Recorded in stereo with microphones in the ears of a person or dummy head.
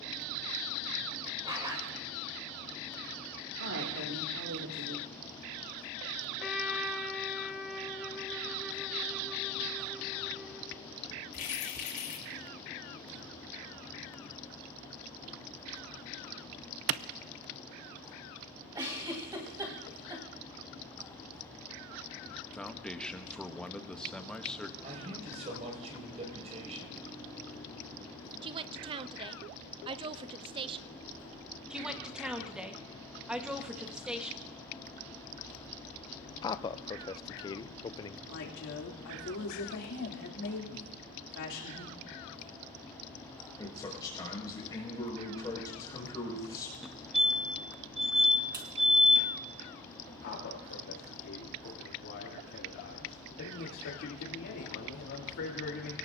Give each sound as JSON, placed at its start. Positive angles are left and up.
{"t": 1.4, "sound": "a dog barking", "side_deg": -25, "distance_m": 3.0}
{"t": 3.6, "sound": "a woman speaking", "side_deg": -75, "distance_m": 2.5}
{"t": 6.4, "sound": "a trumpet", "side_deg": -5, "distance_m": 0.8}
{"t": 11.3, "sound": "keys jangling", "side_deg": 45, "distance_m": 4.0}
{"t": 16.9, "sound": "a clap", "side_deg": -70, "distance_m": 0.5}
{"t": 18.8, "sound": "a giggle", "side_deg": -20, "distance_m": 2.5}
{"t": 22.5, "sound": "a man speaking", "side_deg": 0, "distance_m": 1.0}
{"t": 24.8, "sound": "a man speaking", "side_deg": -35, "distance_m": 6.0}
{"t": 28.4, "sound": "a woman speaking", "side_deg": -25, "distance_m": 0.6}
{"t": 31.7, "sound": "a woman speaking", "side_deg": -10, "distance_m": 1.4}
{"t": 36.4, "sound": "a man speaking", "side_deg": 25, "distance_m": 0.5}
{"t": 38.3, "sound": "a woman speaking", "side_deg": 55, "distance_m": 3.0}
{"t": 43.6, "sound": "a man speaking", "side_deg": 20, "distance_m": 6.0}
{"t": 46.8, "sound": "a fire alarm", "side_deg": 0, "distance_m": 0.6}
{"t": 48.5, "sound": "a crack", "side_deg": -15, "distance_m": 1.0}
{"t": 50.2, "sound": "a man speaking", "side_deg": 60, "distance_m": 3.5}